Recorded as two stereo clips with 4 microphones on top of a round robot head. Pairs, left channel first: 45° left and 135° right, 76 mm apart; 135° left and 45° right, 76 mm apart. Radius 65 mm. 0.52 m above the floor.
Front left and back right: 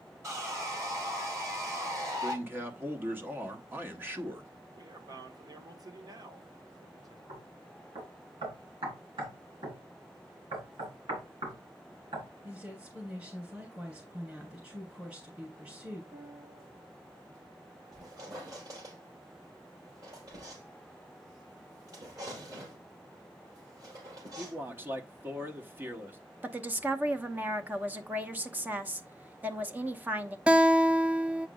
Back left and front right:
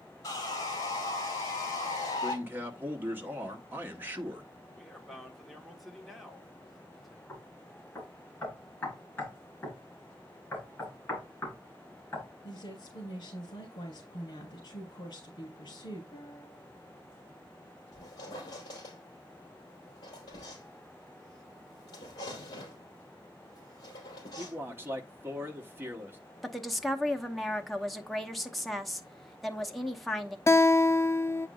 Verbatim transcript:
Spring cap holders are, I am sure. We are bound for the Emerald City now. These explanations likewise point out the true course to be pursued. He walks like Thor the Fearless. But the discovery of America was a greater success than was any finding.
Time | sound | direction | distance
0.2 | sawing | 175° left | 3.5 m
2.2 | a man speaking | 90° right | 1.3 m
4.7 | a man speaking | 135° right | 1.6 m
7.3 | knocking | 155° right | 3.5 m
12.4 | a woman speaking | 160° left | 3 m
16.1 | a piano | 165° right | 2.5 m
17.9 | a squeak | straight behind | 3 m
24.4 | a man speaking | 85° right | 1.3 m
26.4 | a woman speaking | 140° right | 1.0 m
30.5 | a guitar | 160° left | 0.5 m